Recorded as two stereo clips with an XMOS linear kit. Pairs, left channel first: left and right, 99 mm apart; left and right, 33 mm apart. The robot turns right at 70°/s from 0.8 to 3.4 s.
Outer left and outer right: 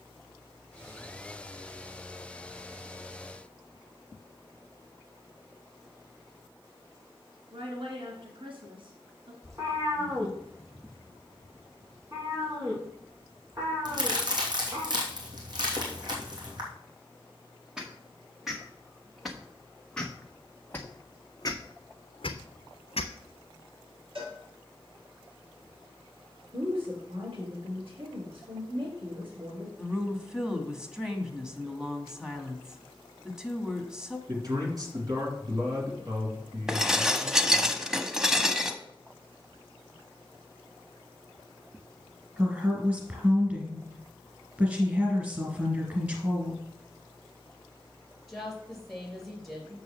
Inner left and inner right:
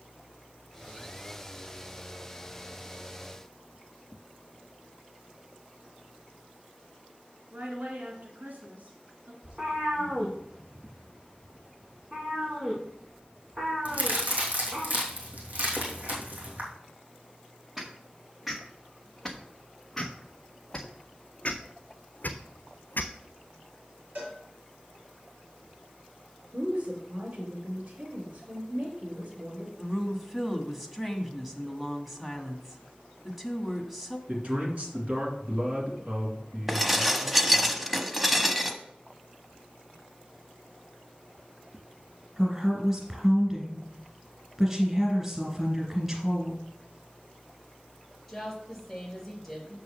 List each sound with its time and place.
7.5 s a woman speaking: 60° right (ahead or behind), 1.9 m
9.4 s a cat meowing: 35° right (ahead or behind), 3.5 m
13.8 s a crack: 50° right (ahead or behind), 3 m
17.8 s footsteps: 5° right (ahead or behind), 3 m; by 23.1 s 85° left, 1.1 m
24.1 s a cowbell: 60° right (ahead or behind), 4 m
26.5 s a woman speaking: 60° right (ahead or behind), 2.5 m
29.8 s a woman speaking: 5° right (ahead or behind), 1.3 m
34.3 s a man speaking: 45° right (ahead or behind), 2.5 m
36.7 s dishes clattering: 5° right (ahead or behind), 0.7 m
42.4 s a woman speaking: 15° right (ahead or behind), 1.7 m
48.3 s a woman speaking: centre (ahead or behind), 3.5 m